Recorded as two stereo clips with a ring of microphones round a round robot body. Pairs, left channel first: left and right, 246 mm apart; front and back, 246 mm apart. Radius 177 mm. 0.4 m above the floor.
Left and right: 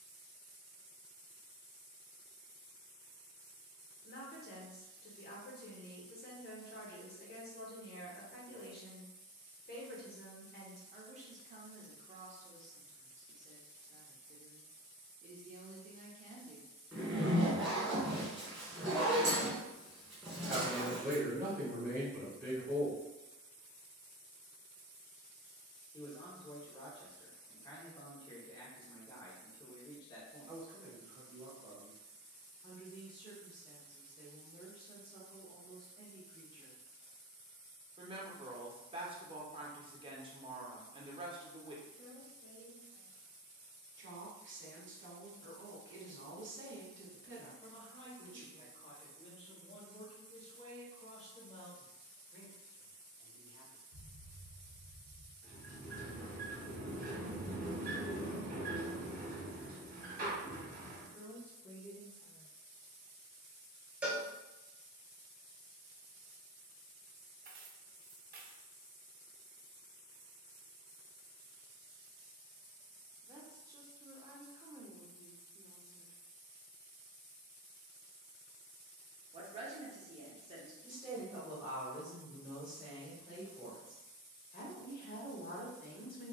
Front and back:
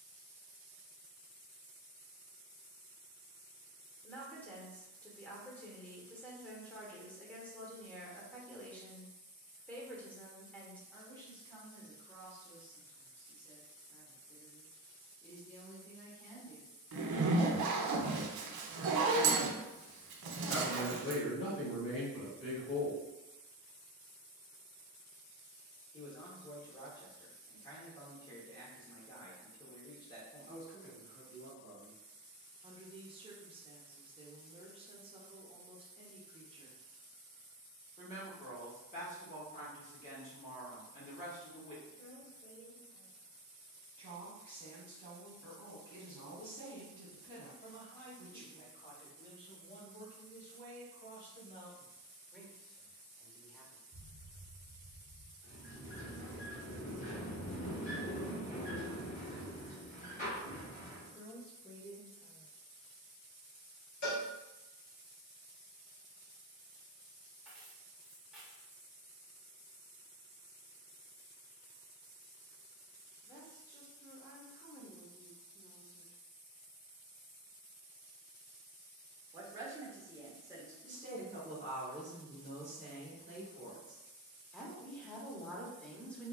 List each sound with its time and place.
4.0 s a woman speaking: 80° left, 1.3 m
10.9 s a woman speaking: 75° right, 0.9 m
16.9 s a zipper: straight behind, 0.6 m
20.5 s a man speaking: 20° right, 1.9 m
25.9 s a man speaking: 45° left, 1.1 m
30.5 s a man speaking: 175° left, 1.3 m
32.6 s a woman speaking: 140° left, 0.8 m
38.0 s a woman speaking: 40° right, 1.1 m
41.9 s a woman speaking: 40° left, 1.7 m
44.0 s a woman speaking: 80° right, 1.2 m
47.6 s a man speaking: 30° left, 1.5 m
52.3 s a man speaking: 90° left, 1.2 m
53.9 s an explosion: 90° left, 1.0 m
55.4 s a sliding door: 50° right, 1.3 m
61.0 s a woman speaking: 15° left, 1.3 m
64.0 s a cowbell: 5° right, 1.5 m
67.5 s keys jangling: 95° right, 0.5 m
73.2 s a woman speaking: 40° right, 0.9 m
79.3 s a woman speaking: 115° right, 0.9 m
80.8 s a woman speaking: 170° right, 1.2 m
84.5 s a woman speaking: 85° left, 1.0 m